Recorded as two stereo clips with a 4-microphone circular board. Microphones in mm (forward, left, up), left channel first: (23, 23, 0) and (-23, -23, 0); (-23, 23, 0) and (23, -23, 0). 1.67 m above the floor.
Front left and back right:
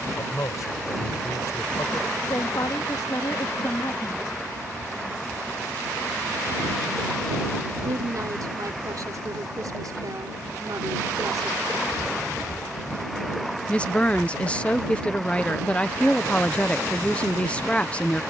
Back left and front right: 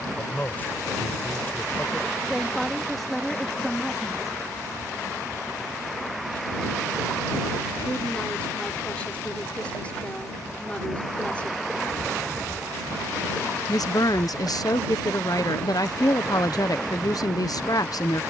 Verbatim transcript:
approach that would lead to a perfect... Then fighting this letter is from nothing. Good night, my precious little Christmas bell. Mother bless it. Miss Burns is so gifted a writer that I feel apologetic for using these scraps in their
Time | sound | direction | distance
0.2 | a man speaking | 75° left | ?
2.3 | a woman speaking | 50° left | ?
7.8 | a woman speaking | 155° right | ?
13.7 | a woman speaking | 115° left | ?